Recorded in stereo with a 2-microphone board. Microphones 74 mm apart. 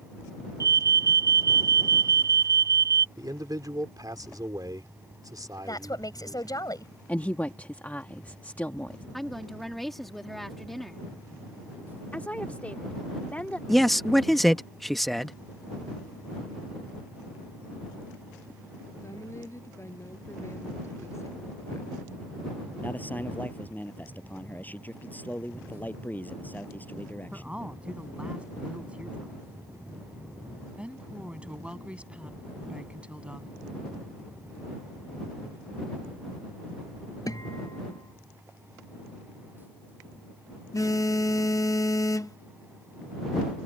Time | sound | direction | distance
0.6 | an alarm | 55° left (ahead or behind) | ?
3.2 | a man speaking | 60° right (ahead or behind) | ?
5.7 | a woman speaking | 60° left (ahead or behind) | ?
7.1 | a woman speaking | 25° left (ahead or behind) | ?
9.1 | a woman speaking | centre (ahead or behind) | ?
12.1 | a woman speaking | 20° left (ahead or behind) | ?
13.7 | a man speaking | centre (ahead or behind) | ?
19.0 | a woman speaking | 40° left (ahead or behind) | ?
22.8 | a man speaking | 25° left (ahead or behind) | ?
27.3 | a man speaking | 15° right (ahead or behind) | ?
30.8 | a woman speaking | 15° right (ahead or behind) | ?
37.3 | a guitar | 55° left (ahead or behind) | ?
40.7 | a phone buzzing | 50° left (ahead or behind) | ?